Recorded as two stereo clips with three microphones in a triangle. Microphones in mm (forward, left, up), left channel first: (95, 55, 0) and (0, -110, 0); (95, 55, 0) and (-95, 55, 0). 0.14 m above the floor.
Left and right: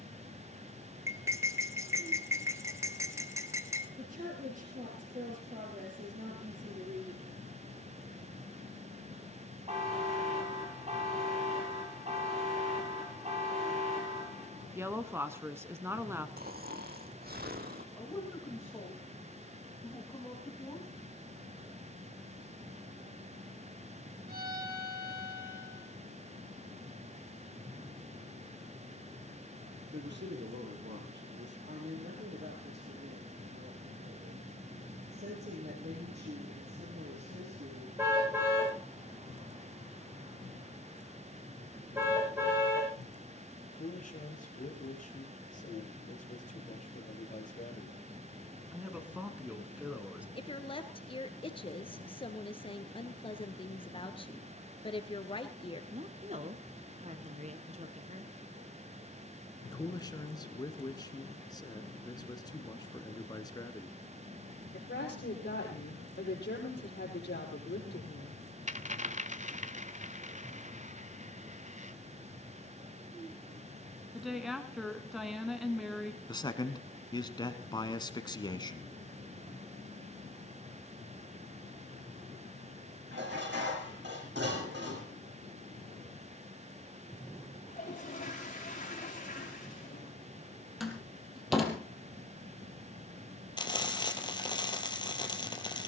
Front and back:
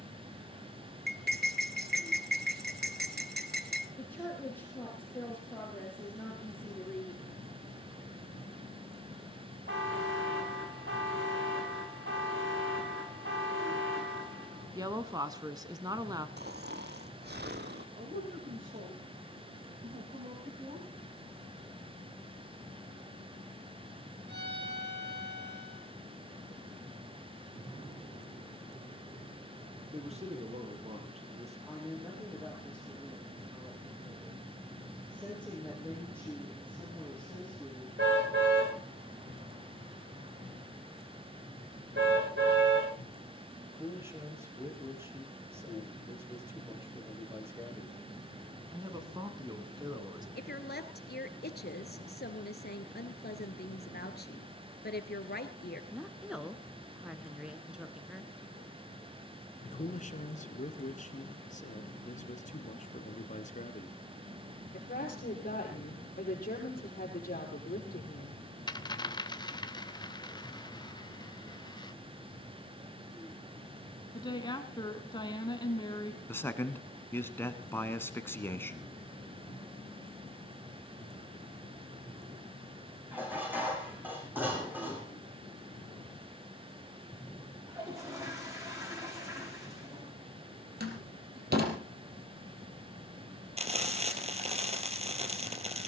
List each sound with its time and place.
1.1 s cutlery clinking: 165° left, 1.3 m
4.0 s a woman speaking: 80° right, 3 m
9.7 s a buzzer: 175° right, 4.5 m
14.8 s a woman speaking: 170° right, 1.1 m
16.4 s snoring: 155° right, 1.2 m
17.9 s a man speaking: 135° left, 9 m
24.3 s a violin: 155° right, 3 m
29.9 s a man speaking: 130° right, 4.5 m
31.7 s a woman speaking: 105° right, 7 m
38.0 s a car horn: 160° left, 7.5 m
43.6 s a man speaking: 105° left, 4 m
48.7 s a man speaking: 170° left, 1.8 m
50.4 s a woman speaking: straight ahead, 1.9 m
55.9 s a woman speaking: 95° right, 1.3 m
59.6 s a man speaking: straight ahead, 1.5 m
64.7 s a woman speaking: 40° left, 5 m
68.7 s a dropped coin: 65° right, 0.7 m
74.1 s a woman speaking: 35° right, 1.8 m
76.3 s a man speaking: 60° left, 1.2 m
83.1 s dishes clattering: 100° right, 5 m
87.7 s a toilet flushing: 105° left, 7.5 m
90.8 s a door slam: 150° left, 4 m
93.6 s frying: 125° left, 2 m